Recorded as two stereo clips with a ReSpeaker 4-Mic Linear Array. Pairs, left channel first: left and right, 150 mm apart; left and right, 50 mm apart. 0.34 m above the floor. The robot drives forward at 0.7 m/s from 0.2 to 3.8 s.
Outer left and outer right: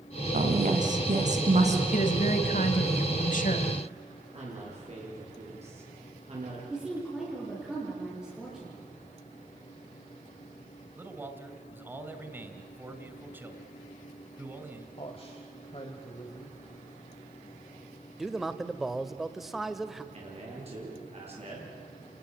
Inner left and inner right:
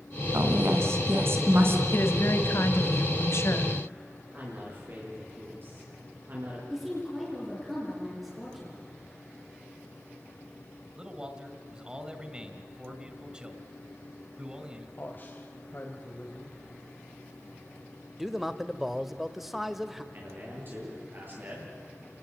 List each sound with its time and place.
0.3 s a woman speaking: 65° right (ahead or behind), 2.5 m; by 1.8 s 50° right (ahead or behind), 3 m
1.9 s a woman speaking: 55° left (ahead or behind), 2 m; by 3.7 s 60° left (ahead or behind), 2 m
4.3 s a woman speaking: 45° right (ahead or behind), 9.5 m
6.7 s a woman speaking: 5° right (ahead or behind), 7 m
11.0 s a man speaking: 15° right (ahead or behind), 2.5 m
15.0 s a man speaking: 40° left (ahead or behind), 2 m
18.2 s a man speaking: centre (ahead or behind), 1.2 m
20.1 s a man speaking: 45° right (ahead or behind), 8.5 m